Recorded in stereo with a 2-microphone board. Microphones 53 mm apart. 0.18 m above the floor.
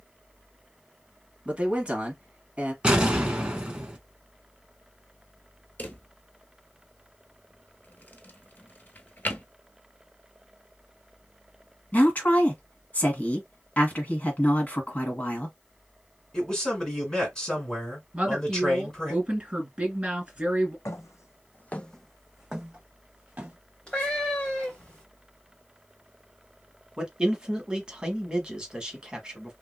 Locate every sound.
1.4 s a man speaking: 20° right (ahead or behind), 1.6 m
2.8 s an explosion: 20° right (ahead or behind), 0.9 m
5.8 s a drawer: 35° left (ahead or behind), 0.7 m
11.9 s a woman speaking: 30° left (ahead or behind), 1.4 m
16.3 s a man speaking: 15° left (ahead or behind), 2.5 m
18.1 s a woman speaking: 20° right (ahead or behind), 2.5 m
20.9 s footsteps: 80° left, 0.8 m; by 23.6 s 30° right (ahead or behind), 1.7 m
23.9 s a cat meowing: 20° left (ahead or behind), 1.4 m
27.0 s a man speaking: 15° right (ahead or behind), 1.1 m